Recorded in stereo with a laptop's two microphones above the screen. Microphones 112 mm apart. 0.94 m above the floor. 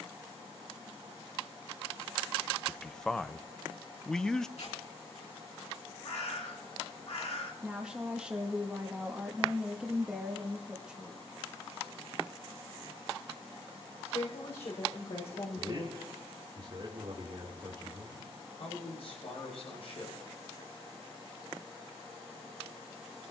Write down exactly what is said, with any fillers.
fifty-five. We used... Now shall I show thee why thou art more naked and bare than the fig tree. Faithful as sugar and grace that indeed. Probably the spar of some ship.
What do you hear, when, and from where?
2.7 s a man speaking: 5° left (ahead or behind), 0.5 m
4.6 s tearing paper: 80° left, 9 m
6.0 s a bird: 65° left (ahead or behind), 2 m
7.6 s a woman speaking: 5° right (ahead or behind), 1.5 m
14.0 s a woman speaking: 70° left (ahead or behind), 4.5 m
15.6 s a man speaking: 50° right (ahead or behind), 2.5 m
18.6 s a man speaking: 65° left (ahead or behind), 6.5 m